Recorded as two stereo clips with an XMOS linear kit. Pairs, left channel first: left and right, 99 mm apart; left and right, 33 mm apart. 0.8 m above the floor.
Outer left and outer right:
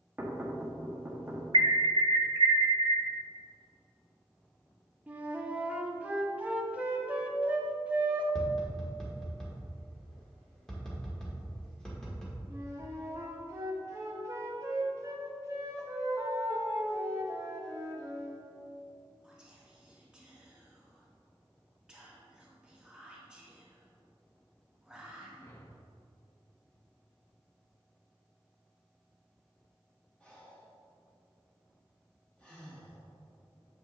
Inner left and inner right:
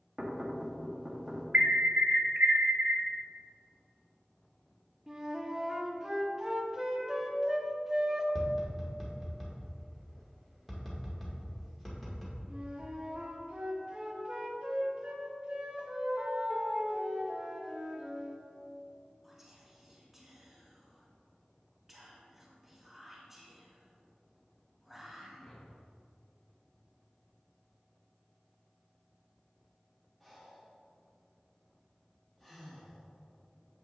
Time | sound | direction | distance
0.2 | knocking | 10° right (ahead or behind) | 1.4 m
1.5 | an alarm | 50° right (ahead or behind) | 0.7 m
5.1 | a flute | 15° right (ahead or behind) | 0.7 m
8.3 | tapping | 5° left (ahead or behind) | 1.4 m
12.5 | a flute | 30° right (ahead or behind) | 1.0 m
19.2 | whispering | 10° right (ahead or behind) | 1.5 m
25.4 | a whoosh | 25° left (ahead or behind) | 0.8 m
30.2 | breathing | 10° left (ahead or behind) | 1.5 m